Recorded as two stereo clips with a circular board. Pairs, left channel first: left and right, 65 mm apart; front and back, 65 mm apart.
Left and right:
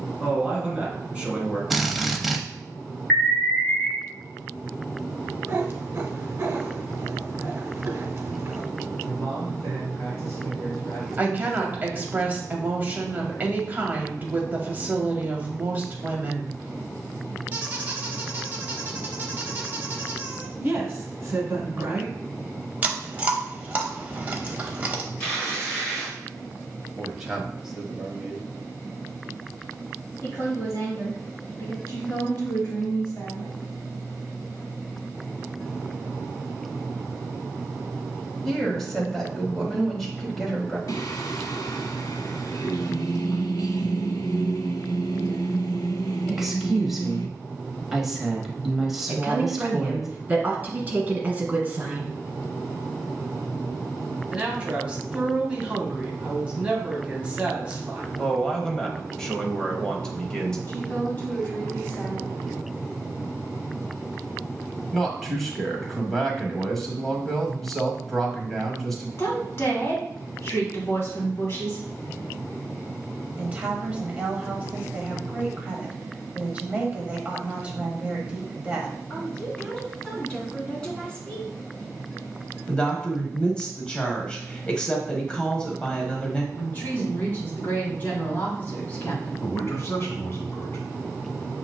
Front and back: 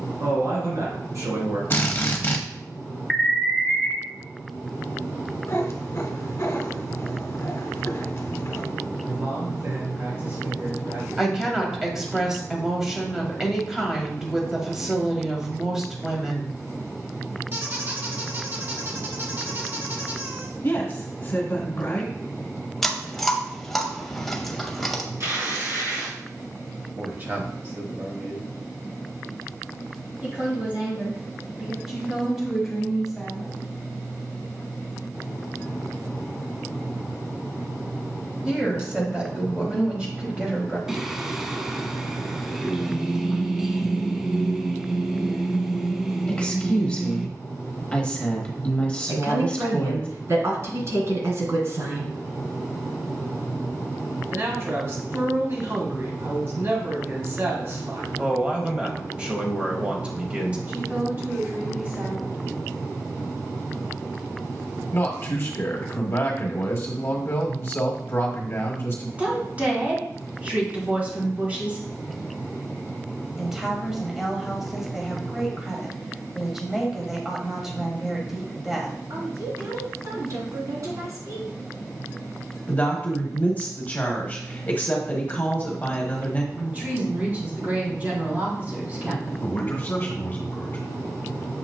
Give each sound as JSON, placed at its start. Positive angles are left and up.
{"t": 0.2, "sound": "a man speaking", "azimuth_deg": -160, "distance_m": 2.0}
{"t": 1.7, "sound": "a drill", "azimuth_deg": 0, "distance_m": 0.6}
{"t": 3.1, "sound": "an alarm", "azimuth_deg": 80, "distance_m": 1.1}
{"t": 5.5, "sound": "a cat meowing", "azimuth_deg": -35, "distance_m": 1.1}
{"t": 9.1, "sound": "a man speaking", "azimuth_deg": 140, "distance_m": 2.0}
{"t": 11.2, "sound": "a woman speaking", "azimuth_deg": -105, "distance_m": 1.1}
{"t": 17.5, "sound": "a squeak", "azimuth_deg": -145, "distance_m": 1.0}
{"t": 20.6, "sound": "a woman speaking", "azimuth_deg": -25, "distance_m": 1.3}
{"t": 22.8, "sound": "chewing", "azimuth_deg": -80, "distance_m": 0.8}
{"t": 25.2, "sound": "tearing paper", "azimuth_deg": 155, "distance_m": 2.5}
{"t": 27.0, "sound": "a man speaking", "azimuth_deg": -170, "distance_m": 1.1}
{"t": 30.2, "sound": "a woman speaking", "azimuth_deg": 130, "distance_m": 2.0}
{"t": 31.9, "sound": "a woman speaking", "azimuth_deg": 90, "distance_m": 1.2}
{"t": 38.5, "sound": "a woman speaking", "azimuth_deg": 165, "distance_m": 1.4}
{"t": 40.9, "sound": "singing", "azimuth_deg": 95, "distance_m": 0.6}
{"t": 46.3, "sound": "a woman speaking", "azimuth_deg": -10, "distance_m": 0.9}
{"t": 49.1, "sound": "a woman speaking", "azimuth_deg": -150, "distance_m": 1.8}
{"t": 54.3, "sound": "a man speaking", "azimuth_deg": -155, "distance_m": 1.3}
{"t": 58.2, "sound": "a man speaking", "azimuth_deg": 150, "distance_m": 0.9}
{"t": 60.7, "sound": "a woman speaking", "azimuth_deg": 140, "distance_m": 1.9}
{"t": 64.9, "sound": "a man speaking", "azimuth_deg": 5, "distance_m": 1.3}
{"t": 69.2, "sound": "a woman speaking", "azimuth_deg": 120, "distance_m": 1.7}
{"t": 73.4, "sound": "a woman speaking", "azimuth_deg": -110, "distance_m": 1.0}
{"t": 79.1, "sound": "a woman speaking", "azimuth_deg": 170, "distance_m": 2.0}
{"t": 82.7, "sound": "a woman speaking", "azimuth_deg": 30, "distance_m": 1.2}
{"t": 86.5, "sound": "a woman speaking", "azimuth_deg": 135, "distance_m": 2.0}
{"t": 89.4, "sound": "a man speaking", "azimuth_deg": 55, "distance_m": 1.7}